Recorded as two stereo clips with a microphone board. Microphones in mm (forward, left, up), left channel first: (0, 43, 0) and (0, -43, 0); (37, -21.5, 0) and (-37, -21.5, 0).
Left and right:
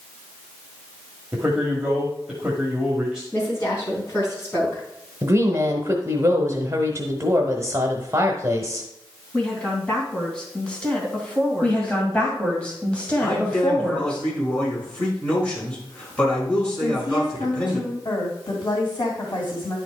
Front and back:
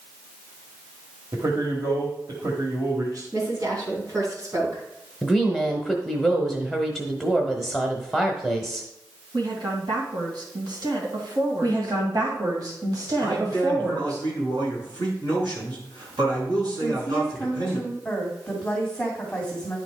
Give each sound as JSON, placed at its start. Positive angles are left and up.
{"t": 1.3, "sound": "a man speaking", "azimuth_deg": -170, "distance_m": 1.5}
{"t": 3.3, "sound": "a woman speaking", "azimuth_deg": 145, "distance_m": 3.5}
{"t": 5.2, "sound": "a woman speaking", "azimuth_deg": -95, "distance_m": 1.0}
{"t": 9.3, "sound": "a woman speaking", "azimuth_deg": 170, "distance_m": 2.5}
{"t": 11.6, "sound": "a woman speaking", "azimuth_deg": 165, "distance_m": 2.0}
{"t": 13.2, "sound": "a man speaking", "azimuth_deg": 165, "distance_m": 4.5}
{"t": 16.8, "sound": "a woman speaking", "azimuth_deg": 85, "distance_m": 2.5}